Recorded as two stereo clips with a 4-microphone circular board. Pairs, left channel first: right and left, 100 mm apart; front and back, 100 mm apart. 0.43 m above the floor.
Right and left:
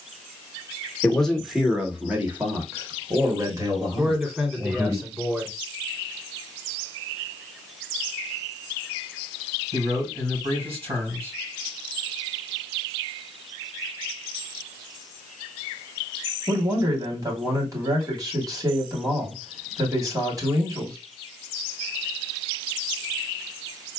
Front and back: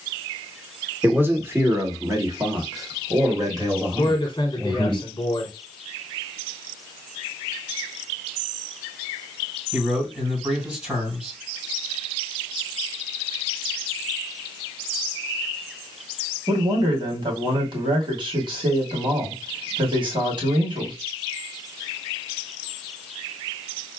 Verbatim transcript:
It wasn't fear of Reddy Fox or Redtail the Hawk. Word defended the absent boy. He wrote in the briefest terms, "What wonder then that one of the records should say at the mall that they saw two angels?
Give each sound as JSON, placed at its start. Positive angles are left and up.
{"t": 1.0, "sound": "a man speaking", "azimuth_deg": -155, "distance_m": 1.3}
{"t": 4.0, "sound": "a man speaking", "azimuth_deg": 30, "distance_m": 1.7}
{"t": 9.7, "sound": "a man speaking", "azimuth_deg": 105, "distance_m": 3.5}
{"t": 16.5, "sound": "a man speaking", "azimuth_deg": 145, "distance_m": 2.5}